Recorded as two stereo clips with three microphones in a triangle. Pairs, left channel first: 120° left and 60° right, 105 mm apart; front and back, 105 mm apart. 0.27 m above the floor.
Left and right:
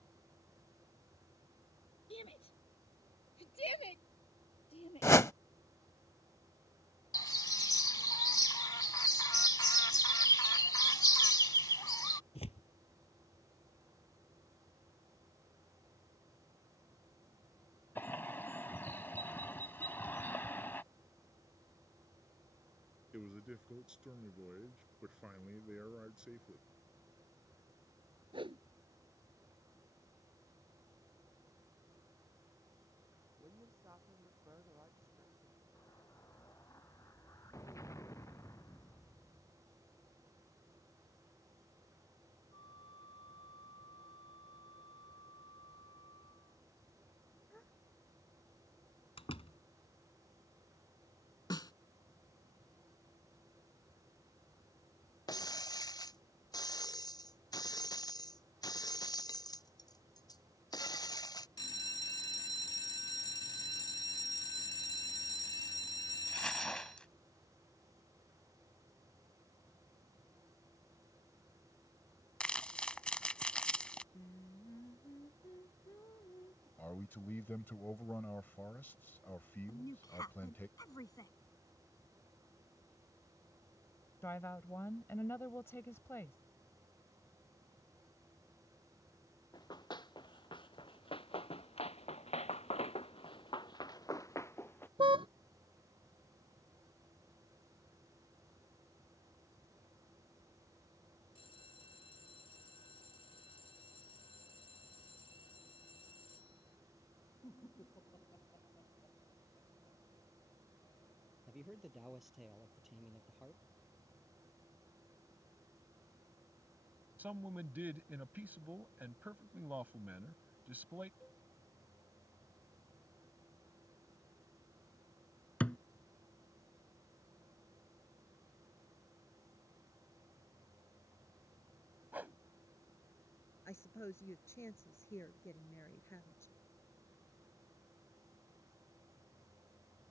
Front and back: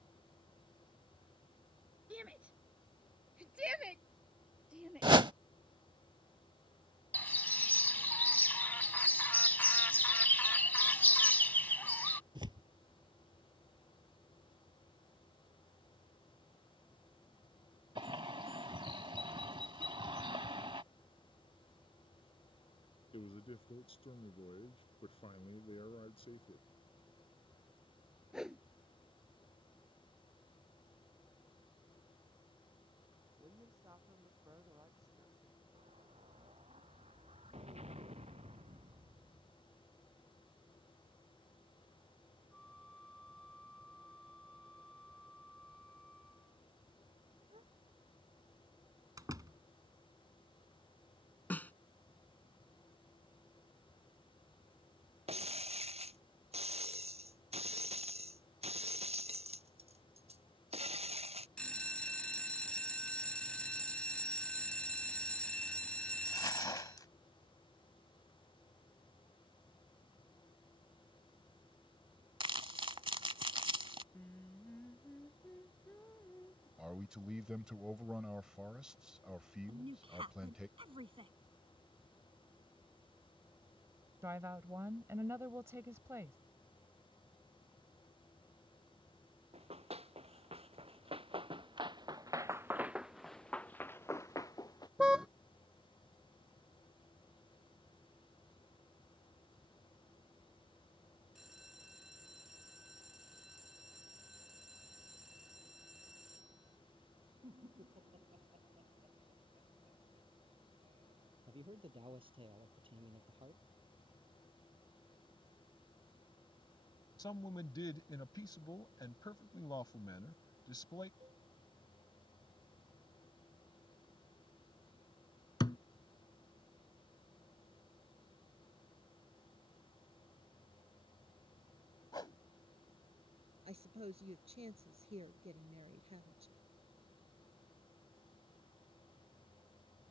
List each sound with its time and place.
2.1 s a shout: 100° left
5.0 s a whoosh: 175° left
7.1 s a bird: 70° left
12.3 s tearing paper: 135° left
17.9 s a bird: 175° right
23.1 s a man speaking: 20° left
28.3 s a whoosh: 95° right
33.4 s a woman speaking: 125° right
35.8 s an explosion: straight behind
42.5 s a flute: 80° left
47.5 s a gasp: 160° right
49.2 s a door slam: 130° left
51.5 s a snare drum: 75° left
55.3 s breaking glass: 170° left
61.6 s a bell: 80° left
66.3 s crumpling: 40° left
72.4 s crumpling: 160° right
74.1 s singing: 70° left
76.8 s a man speaking: 110° left
79.7 s a woman speaking: 170° left
84.2 s a woman speaking: 155° left
89.5 s running footsteps: 170° left; by 94.9 s 50° left
95.0 s a car horn: 100° right
101.3 s a bell: 95° left
107.4 s laughter: straight behind
111.5 s a man speaking: 150° right
117.2 s a man speaking: 5° left
121.2 s a cowbell: 155° right
125.6 s a thud: 45° left
132.1 s a whoosh: 5° left
133.7 s a woman speaking: 175° right